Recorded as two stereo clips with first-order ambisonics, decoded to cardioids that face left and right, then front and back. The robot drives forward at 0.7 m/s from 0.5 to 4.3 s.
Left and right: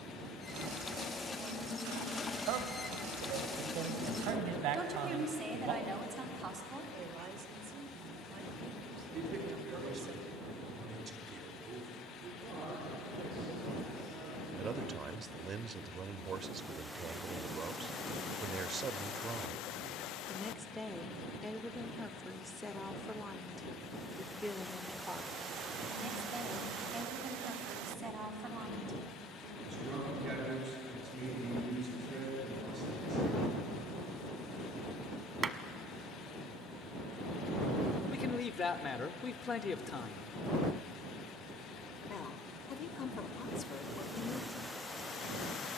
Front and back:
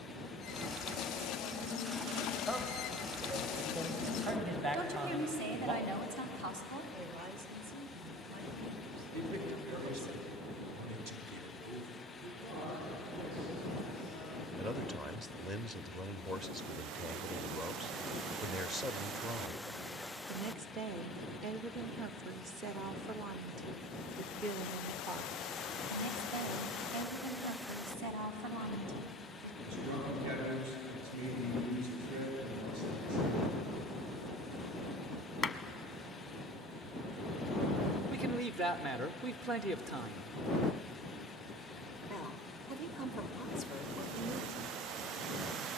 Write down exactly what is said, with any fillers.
Oh. It's hard to get back. Don't you hear me say that I know it's not possible? At other times, the limbs of the running horses would entangle in the ropes when they are suddenly drawn. The next day, David and Humphrey set off for Lymington with Bill in the car. Next day, David and Humphrey set off for Lymington. We can leave that matter. We've plenty of time. Now, have you come from Oxford or Cambridge?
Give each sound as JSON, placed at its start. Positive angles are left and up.
{"t": 2.5, "sound": "a man speaking", "azimuth_deg": -90, "distance_m": 2.5}
{"t": 4.7, "sound": "a woman speaking", "azimuth_deg": -175, "distance_m": 3.0}
{"t": 6.9, "sound": "a woman speaking", "azimuth_deg": -145, "distance_m": 2.0}
{"t": 9.1, "sound": "a man speaking", "azimuth_deg": -165, "distance_m": 3.5}
{"t": 12.2, "sound": "a man speaking", "azimuth_deg": -155, "distance_m": 7.5}
{"t": 14.6, "sound": "a man speaking", "azimuth_deg": -130, "distance_m": 0.7}
{"t": 20.3, "sound": "a woman speaking", "azimuth_deg": 165, "distance_m": 0.7}
{"t": 25.9, "sound": "a woman speaking", "azimuth_deg": -170, "distance_m": 3.0}
{"t": 29.6, "sound": "a man speaking", "azimuth_deg": -170, "distance_m": 8.5}
{"t": 35.4, "sound": "a clap", "azimuth_deg": -60, "distance_m": 0.8}
{"t": 38.1, "sound": "a man speaking", "azimuth_deg": 135, "distance_m": 0.9}
{"t": 42.1, "sound": "a woman speaking", "azimuth_deg": 110, "distance_m": 1.0}